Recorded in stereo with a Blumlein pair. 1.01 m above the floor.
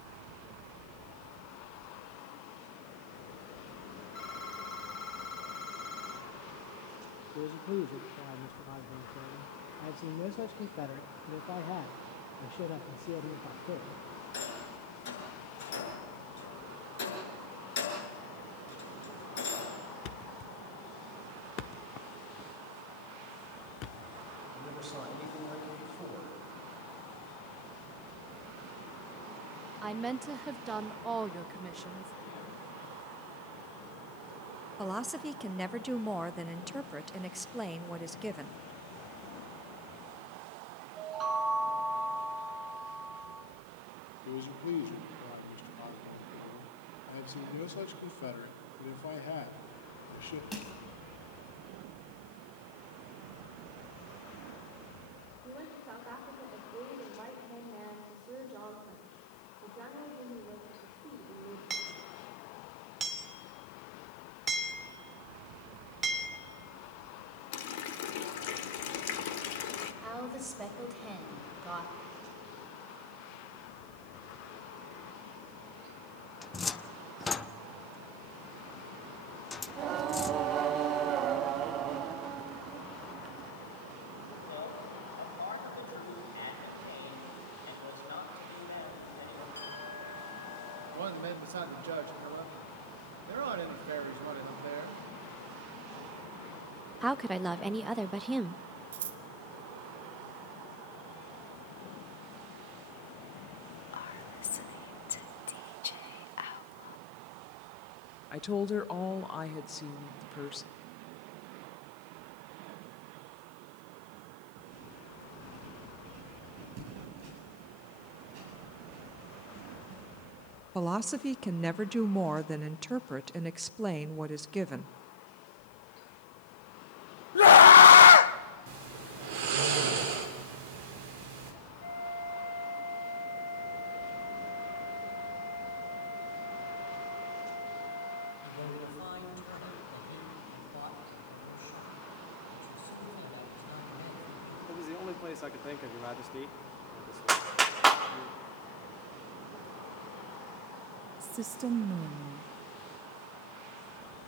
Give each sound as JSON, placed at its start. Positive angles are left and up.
{"t": 4.2, "sound": "a phone ringing", "azimuth_deg": 20, "distance_m": 2.0}
{"t": 7.3, "sound": "a man speaking", "azimuth_deg": 45, "distance_m": 1.0}
{"t": 14.3, "sound": "a rattle", "azimuth_deg": 50, "distance_m": 7.0}
{"t": 20.1, "sound": "a thud", "azimuth_deg": 35, "distance_m": 1.2}
{"t": 24.5, "sound": "a man speaking", "azimuth_deg": -10, "distance_m": 7.0}
{"t": 29.8, "sound": "a woman speaking", "azimuth_deg": -15, "distance_m": 0.7}
{"t": 34.8, "sound": "a woman speaking", "azimuth_deg": -5, "distance_m": 0.9}
{"t": 41.0, "sound": "a chime", "azimuth_deg": -20, "distance_m": 3.5}
{"t": 44.2, "sound": "a man speaking", "azimuth_deg": 65, "distance_m": 1.9}
{"t": 50.5, "sound": "crushing", "azimuth_deg": 5, "distance_m": 5.5}
{"t": 55.4, "sound": "a woman speaking", "azimuth_deg": -25, "distance_m": 4.5}
{"t": 61.7, "sound": "hammering", "azimuth_deg": -15, "distance_m": 3.0}
{"t": 67.5, "sound": "a running tap", "azimuth_deg": 50, "distance_m": 1.6}
{"t": 70.0, "sound": "a woman speaking", "azimuth_deg": -10, "distance_m": 4.0}
{"t": 76.4, "sound": "a cupboard door", "azimuth_deg": 15, "distance_m": 0.5}
{"t": 79.7, "sound": "singing", "azimuth_deg": -30, "distance_m": 0.8}
{"t": 84.5, "sound": "a man speaking", "azimuth_deg": 65, "distance_m": 5.5}
{"t": 89.5, "sound": "a clink", "azimuth_deg": 65, "distance_m": 7.5}
{"t": 90.9, "sound": "a man speaking", "azimuth_deg": -65, "distance_m": 1.9}
{"t": 97.0, "sound": "a woman speaking", "azimuth_deg": -5, "distance_m": 0.6}
{"t": 98.9, "sound": "scissors", "azimuth_deg": -60, "distance_m": 1.0}
{"t": 103.9, "sound": "whispering", "azimuth_deg": 65, "distance_m": 1.1}
{"t": 108.3, "sound": "a woman speaking", "azimuth_deg": 20, "distance_m": 0.9}
{"t": 114.6, "sound": "writing", "azimuth_deg": -50, "distance_m": 9.0}
{"t": 120.8, "sound": "a woman speaking", "azimuth_deg": -5, "distance_m": 0.6}
{"t": 127.3, "sound": "a scream", "azimuth_deg": 65, "distance_m": 0.7}
{"t": 128.7, "sound": "snoring", "azimuth_deg": -55, "distance_m": 3.5}
{"t": 131.8, "sound": "a flute", "azimuth_deg": 50, "distance_m": 4.5}
{"t": 138.4, "sound": "a man speaking", "azimuth_deg": 65, "distance_m": 5.5}
{"t": 144.7, "sound": "a man speaking", "azimuth_deg": 10, "distance_m": 1.8}
{"t": 147.3, "sound": "a clap", "azimuth_deg": -10, "distance_m": 2.0}
{"t": 151.2, "sound": "a woman speaking", "azimuth_deg": -25, "distance_m": 0.9}